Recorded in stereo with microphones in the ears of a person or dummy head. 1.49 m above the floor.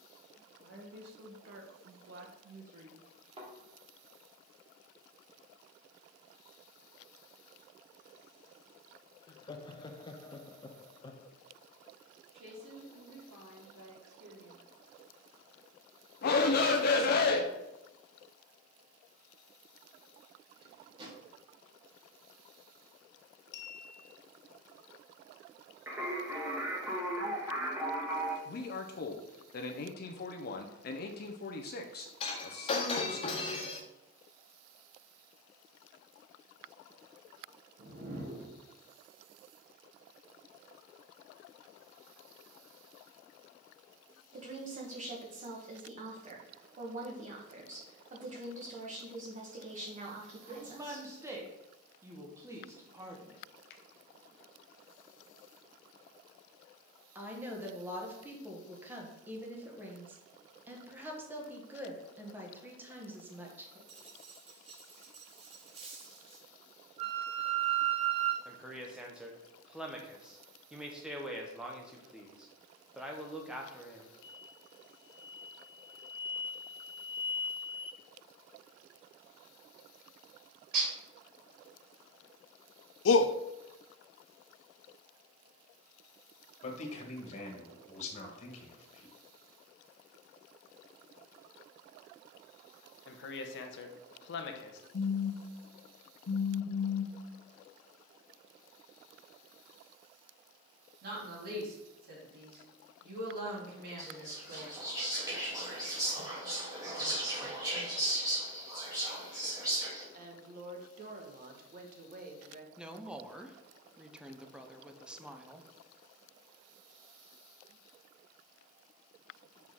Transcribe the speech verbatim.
Why are you so dark and black and green? Jason can be defined by experience. We are told that in eighteen forty-one and eighteen forty-six, a single station. The Dream Censorship itself is the author, or one of the authors, of the dream distortion whose investigation now occupies us. It's my mistake. You will please pardon me. I know that a lot of people will come, even if it rains, and perhaps they'll be good and buy three times as much. And Parias answered, Telemachus, you may stay away as long as you please, but I will look after him. Oh! But the cunning man was not thinking of me. And Parias answered, Telemachus. Not in the least, said the beast. You alone command this place. And Lord Dorimont went away directly. No more, returned the brother with a smile.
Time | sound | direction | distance
0.6 | a woman speaking | 80° right | 1.8 m
3.4 | a thud | 35° right (ahead or behind) | 2.5 m
9.3 | laughter | 25° left (ahead or behind) | 0.6 m
12.3 | a woman speaking | 85° right | 3 m
16.2 | a shout | 60° left (ahead or behind) | 0.8 m
20.6 | a drawer | 30° right (ahead or behind) | 2 m
23.5 | a clink | 65° left (ahead or behind) | 0.8 m
25.9 | singing | 10° right (ahead or behind) | 1.4 m
28.4 | a man speaking | 60° left (ahead or behind) | 0.8 m
32.2 | breaking glass | 35° left (ahead or behind) | 1.4 m
37.8 | a whoosh | 65° right (ahead or behind) | 2.0 m
44.3 | a woman speaking | 40° right (ahead or behind) | 1.4 m
50.5 | a woman speaking | 15° right (ahead or behind) | 1.2 m
53.7 | a finger snap | 70° left (ahead or behind) | 0.6 m
57.1 | a woman speaking | 10° right (ahead or behind) | 1.4 m
63.9 | a dropped coin | 35° right (ahead or behind) | 1.6 m
67.0 | a flute | 35° right (ahead or behind) | 1.7 m
68.5 | a man speaking | 5° right (ahead or behind) | 1.0 m
74.2 | an explosion | 70° left (ahead or behind) | 1.1 m
80.7 | dishes clattering | 60° right (ahead or behind) | 3 m
83.0 | a shout | 70° left (ahead or behind) | 0.5 m
86.6 | a man speaking | 45° left (ahead or behind) | 1.6 m
93.1 | a man speaking | 70° left (ahead or behind) | 0.9 m
94.9 | a phone buzzing | 80° left | 0.8 m
101.0 | a woman speaking | 60° right (ahead or behind) | 3 m
104.0 | whispering | 20° right (ahead or behind) | 2.5 m
110.1 | a woman speaking | 55° right (ahead or behind) | 1.3 m
112.8 | a woman speaking | 5° right (ahead or behind) | 0.6 m